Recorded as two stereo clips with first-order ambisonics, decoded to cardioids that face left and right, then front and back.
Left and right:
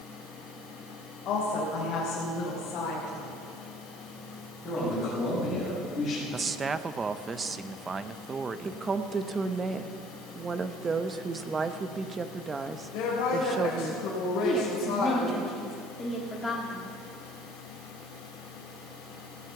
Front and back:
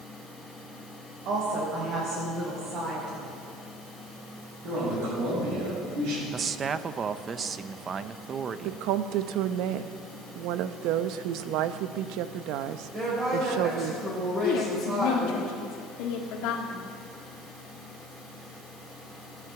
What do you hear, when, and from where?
1.2 s a woman speaking: 135° left, 3 m; by 3.3 s 130° left, 5.5 m
4.6 s a man speaking: 155° left, 7.5 m
6.3 s a man speaking: 145° right, 0.5 m
8.6 s a woman speaking: 165° right, 0.7 m
12.9 s a woman speaking: 115° left, 3.5 m
14.4 s a woman speaking: 10° left, 1.9 m